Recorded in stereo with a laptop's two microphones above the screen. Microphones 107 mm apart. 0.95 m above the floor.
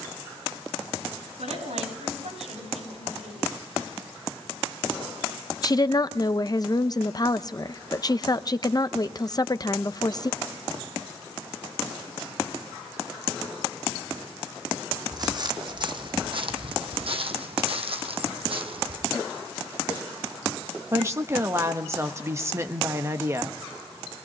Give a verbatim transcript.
She did not know where his rooms in the palace were, but she felt she could not wait till supper time before seeing. Blanchlet allowed himself to be smitten by an idea.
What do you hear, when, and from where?
1.4 s a woman speaking: 75° right (ahead or behind), 7.5 m; by 3.5 s 85° right, 8.5 m
5.6 s a woman speaking: 35° left (ahead or behind), 0.7 m
15.1 s footsteps: 40° right (ahead or behind), 2.5 m; by 19.0 s 55° right (ahead or behind), 2 m
20.9 s a woman speaking: 25° right (ahead or behind), 1.1 m